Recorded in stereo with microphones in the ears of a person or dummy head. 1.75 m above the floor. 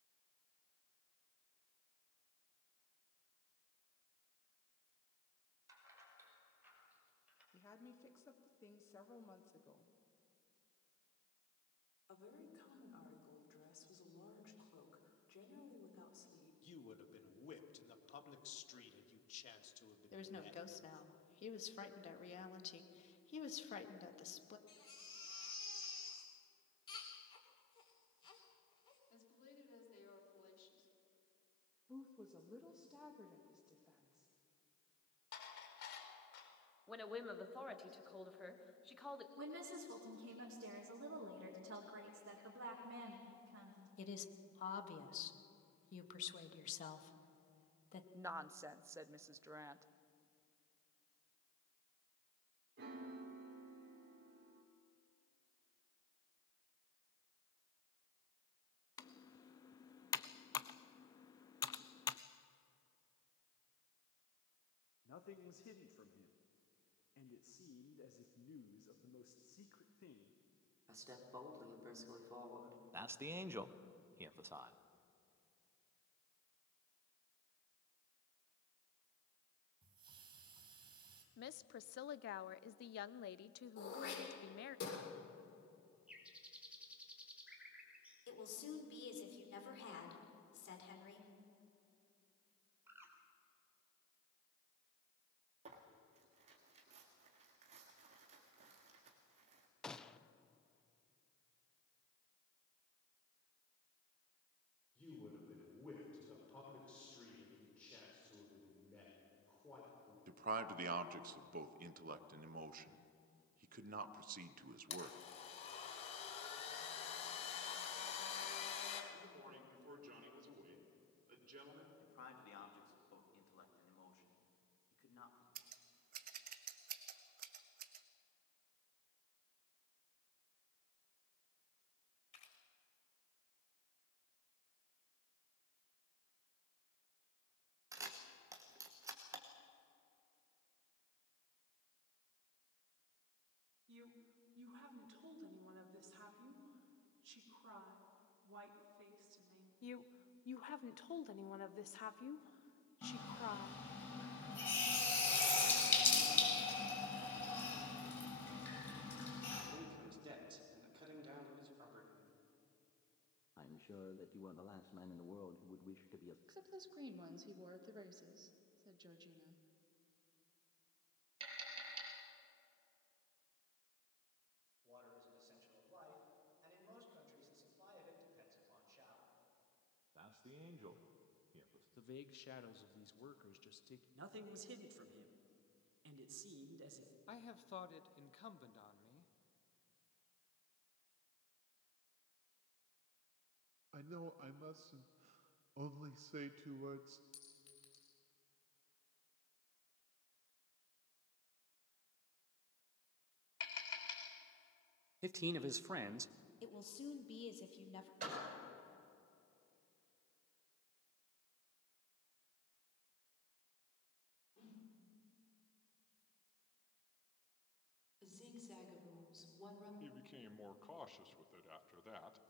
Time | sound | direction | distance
5.7 | keys jangling | 25° right (ahead or behind) | 5.5 m
7.5 | a woman speaking | 15° left (ahead or behind) | 1.3 m
12.1 | a woman speaking | 75° left (ahead or behind) | 4.5 m
16.6 | a man speaking | 45° left (ahead or behind) | 2.5 m
20.1 | a woman speaking | 40° left (ahead or behind) | 2 m
24.7 | a baby crying | 30° left (ahead or behind) | 3 m
29.1 | a woman speaking | 50° left (ahead or behind) | 5.5 m
31.9 | a woman speaking | 5° right (ahead or behind) | 1.9 m
35.3 | dishes clattering | 65° left (ahead or behind) | 5 m
36.9 | a woman speaking | centre (ahead or behind) | 2 m
39.4 | a woman speaking | 65° right (ahead or behind) | 2.5 m
44.0 | a woman speaking | 45° left (ahead or behind) | 2 m
48.1 | a woman speaking | 20° right (ahead or behind) | 0.6 m
52.8 | a piano | 55° right (ahead or behind) | 1.5 m
59.0 | typing on a keyboard | 25° left (ahead or behind) | 0.6 m
65.0 | a man speaking | 65° left (ahead or behind) | 1.1 m
70.9 | a man speaking | 20° right (ahead or behind) | 4 m
72.9 | a man speaking | 20° right (ahead or behind) | 1.0 m
79.8 | a hiss | 35° right (ahead or behind) | 2.5 m
81.4 | a woman speaking | 55° left (ahead or behind) | 0.7 m
83.8 | throat clearing | 65° left (ahead or behind) | 7 m
86.1 | a bird | 10° right (ahead or behind) | 4 m
88.3 | a woman speaking | 70° left (ahead or behind) | 5.5 m
92.9 | a bird | 15° right (ahead or behind) | 3.5 m
95.7 | tearing paper | 35° right (ahead or behind) | 1.5 m
99.8 | a gunshot | centre (ahead or behind) | 0.9 m
105.0 | a man speaking | 5° left (ahead or behind) | 6 m
110.3 | a man speaking | 55° right (ahead or behind) | 1.2 m
114.9 | a blender | 40° left (ahead or behind) | 4.5 m
119.1 | a man speaking | 55° right (ahead or behind) | 5 m
122.0 | a man speaking | 70° left (ahead or behind) | 3.5 m
125.5 | scissors | 45° right (ahead or behind) | 0.8 m
132.3 | a camera shutter | 45° left (ahead or behind) | 4 m
137.9 | a camera shutter | 15° right (ahead or behind) | 1.1 m
143.9 | a woman speaking | 75° right (ahead or behind) | 3 m
149.8 | a woman speaking | 40° left (ahead or behind) | 0.6 m
153.0 | a running tap | 10° left (ahead or behind) | 7.5 m
159.7 | a man speaking | 35° right (ahead or behind) | 5.5 m
163.6 | a man speaking | 20° left (ahead or behind) | 0.7 m
166.5 | a woman speaking | 30° right (ahead or behind) | 2.0 m
171.4 | tapping | 35° right (ahead or behind) | 6.5 m
174.8 | a man speaking | 25° right (ahead or behind) | 7 m
180.2 | a man speaking | 30° right (ahead or behind) | 0.9 m
182.0 | a man speaking | 60° left (ahead or behind) | 0.9 m
184.2 | a man speaking | 80° right | 1.8 m
187.3 | a man speaking | 40° left (ahead or behind) | 0.9 m
193.9 | a man speaking | 45° right (ahead or behind) | 0.6 m
197.3 | a clink | 40° left (ahead or behind) | 4 m
203.6 | tapping | 35° left (ahead or behind) | 3.5 m
205.2 | a man speaking | 20° right (ahead or behind) | 0.7 m
206.6 | a woman speaking | 35° left (ahead or behind) | 1.3 m
208.2 | a door slam | 50° right (ahead or behind) | 6 m
214.6 | a whoosh | 40° left (ahead or behind) | 4 m
218.2 | a woman speaking | 5° right (ahead or behind) | 5 m
220.0 | a man speaking | 5° right (ahead or behind) | 1.4 m